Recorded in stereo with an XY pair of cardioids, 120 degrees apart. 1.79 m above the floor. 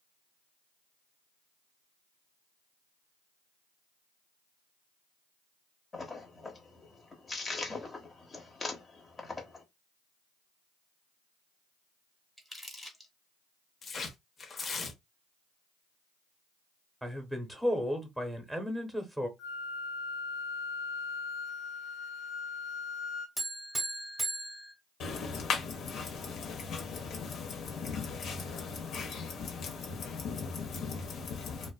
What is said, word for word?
I have been told by an eminent authority.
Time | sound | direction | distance
5.9 | a splash | 25° left | 0.8 m
12.4 | crumpling | 5° left | 1.1 m
13.8 | tearing paper | 35° left | 0.6 m
17.0 | a man speaking | straight ahead | 0.9 m
19.4 | a flute | 30° left | 1.1 m
23.4 | a buzzer | 5° right | 1.0 m
25.0 | ticking | 65° left | 0.8 m